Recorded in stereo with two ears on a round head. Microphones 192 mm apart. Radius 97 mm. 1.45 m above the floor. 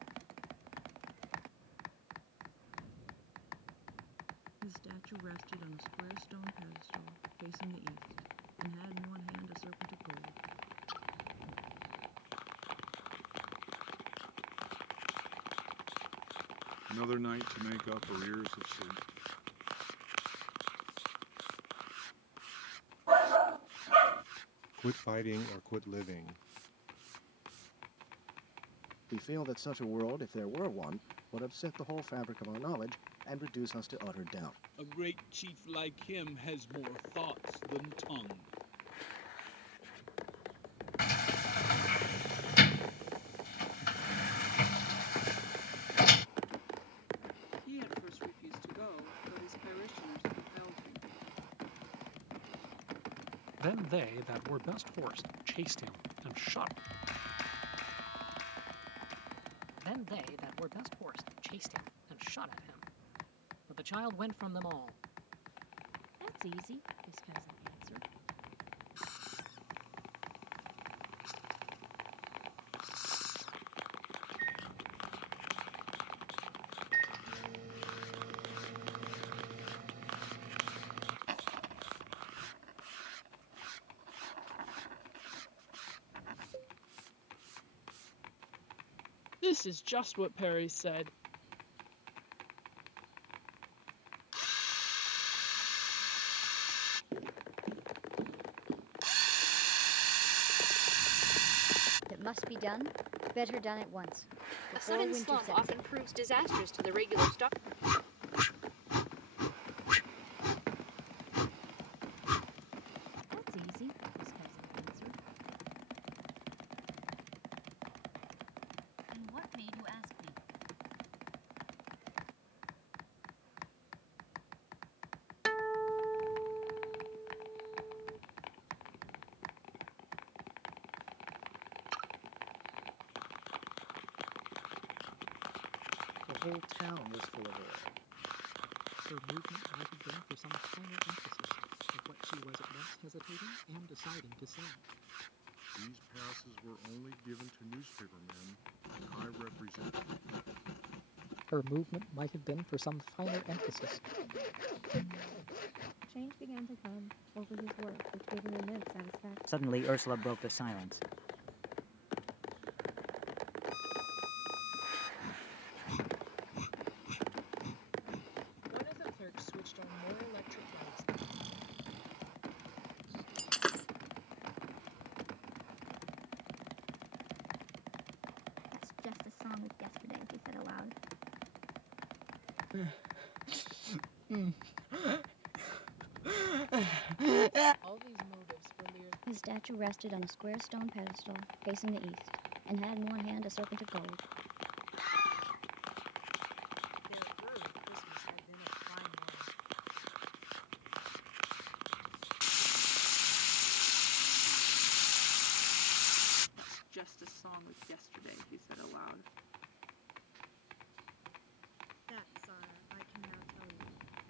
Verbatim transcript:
His statue rested on a square stone pedestal facing the east, and had in one hand a serpent of gold. Another night to make up arrears of sleep. Quit fighting or quit living. We feel that such a world, if there were one, would upset the whole fabric of our knowledge and reduce us to utter doubt. A great chief like him has more thoughts than tongue. He at first refused to go, but his parishioners compelled him. Then they that were best horsed chased him and shot him. Then they that were best horsed chased him and shot at him. But the child went from them all. That's easy, his cousin answered. This is just what Perry said. It must be done. Better done at once. A sudden slump often proves disastrous to the regular stock. That's easy, his cousin answered. And what made you ask me? The whole town was full of oil. Her movement might have been for some finer emphasis of what she was at once hesitating and deciding to say. These passes were only given to newspapermen, and I represent them. Her movement might have been for some finer emphasis. Change began to come over his work, which gave him immense satisfaction. Suddenly, Ursula broke the silence. One of the clerks switched on more electric lights. That's just a song of yesterday, he said aloud. All these motives for Lear's... His statue rested on a square stone pedestal facing the east, and had in one hand a serpent of gold. Their early Christmas had been a fine one. That's just a song of yesterday, he said aloud. That, sire, I can now tell you.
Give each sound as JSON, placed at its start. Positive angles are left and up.
{"t": 4.6, "sound": "a woman speaking", "side_deg": -60}
{"t": 10.9, "sound": "a splash", "side_deg": 75}
{"t": 16.9, "sound": "a man speaking", "side_deg": -55}
{"t": 23.1, "sound": "a shout", "side_deg": -25}
{"t": 24.8, "sound": "a man speaking", "side_deg": 35}
{"t": 29.1, "sound": "a man speaking", "side_deg": 20}
{"t": 34.8, "sound": "a man speaking", "side_deg": 30}
{"t": 41.0, "sound": "a sliding door", "side_deg": 45}
{"t": 47.7, "sound": "a woman speaking", "side_deg": 60}
{"t": 53.6, "sound": "a man speaking", "side_deg": -80}
{"t": 56.8, "sound": "a clap", "side_deg": 50}
{"t": 59.8, "sound": "a man speaking", "side_deg": -85}
{"t": 66.2, "sound": "a woman speaking", "side_deg": -85}
{"t": 69.0, "sound": "a hiss", "side_deg": 75}
{"t": 74.3, "sound": "a microwave", "side_deg": -40}
{"t": 81.3, "sound": "a dropped coin", "side_deg": -35}
{"t": 86.5, "sound": "a cowbell", "side_deg": -20}
{"t": 89.4, "sound": "a woman speaking", "side_deg": 25}
{"t": 94.3, "sound": "a drill", "side_deg": 80}
{"t": 97.1, "sound": "footsteps", "side_deg": -30}
{"t": 99.0, "sound": "a drill", "side_deg": -85}
{"t": 102.1, "sound": "a woman speaking", "side_deg": -5}
{"t": 104.8, "sound": "a woman speaking", "side_deg": -40}
{"t": 106.5, "sound": "a whoosh", "side_deg": 75}
{"t": 113.3, "sound": "a woman speaking", "side_deg": -80}
{"t": 119.1, "sound": "a woman speaking", "side_deg": -55}
{"t": 125.5, "sound": "a guitar", "side_deg": 5}
{"t": 131.9, "sound": "a splash", "side_deg": -85}
{"t": 136.3, "sound": "a man speaking", "side_deg": -55}
{"t": 139.1, "sound": "a man speaking", "side_deg": -20}
{"t": 145.8, "sound": "a man speaking", "side_deg": 5}
{"t": 148.8, "sound": "writing", "side_deg": 80}
{"t": 151.5, "sound": "a man speaking", "side_deg": 20}
{"t": 153.2, "sound": "scissors", "side_deg": 40}
{"t": 156.0, "sound": "a woman speaking", "side_deg": 5}
{"t": 159.5, "sound": "a man speaking", "side_deg": 10}
{"t": 163.7, "sound": "a violin", "side_deg": 65}
{"t": 165.2, "sound": "a whoosh", "side_deg": 30}
{"t": 168.7, "sound": "a woman speaking", "side_deg": 55}
{"t": 171.1, "sound": "snoring", "side_deg": -25}
{"t": 173.3, "sound": "breaking glass", "side_deg": 5}
{"t": 178.7, "sound": "a woman speaking", "side_deg": -60}
{"t": 182.7, "sound": "crying", "side_deg": -25}
{"t": 187.8, "sound": "a woman speaking", "side_deg": -25}
{"t": 189.3, "sound": "a woman speaking", "side_deg": -35}
{"t": 194.9, "sound": "a scream", "side_deg": 50}
{"t": 197.1, "sound": "a woman speaking", "side_deg": 85}
{"t": 202.4, "sound": "frying", "side_deg": 85}
{"t": 206.6, "sound": "a woman speaking", "side_deg": 60}
{"t": 212.1, "sound": "a woman speaking", "side_deg": -25}